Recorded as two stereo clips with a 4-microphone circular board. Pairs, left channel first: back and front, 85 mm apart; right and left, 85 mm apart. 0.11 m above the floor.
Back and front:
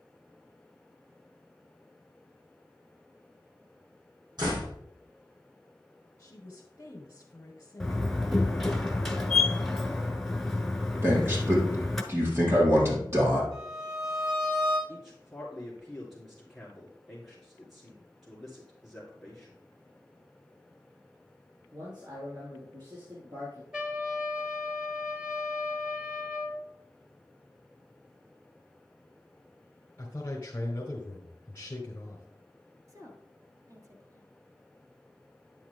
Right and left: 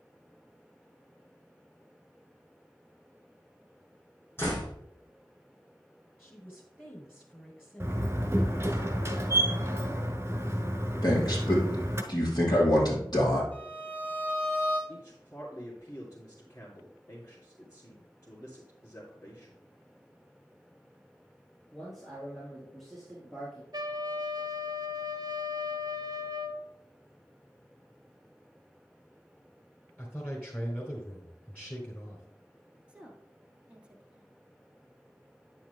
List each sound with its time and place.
4.4 s a door slam: 30° right, 3.5 m
6.2 s a woman speaking: 145° right, 1.7 m
7.8 s a door slam: 100° left, 1.0 m
11.0 s a man speaking: 55° right, 4 m
13.5 s a violin: 20° right, 5 m
14.9 s a man speaking: 85° right, 2 m
21.7 s a man speaking: straight ahead, 2.5 m
23.7 s a trumpet: 80° left, 1.0 m
30.0 s a man speaking: 140° right, 1.5 m
32.9 s a woman speaking: 20° left, 1.5 m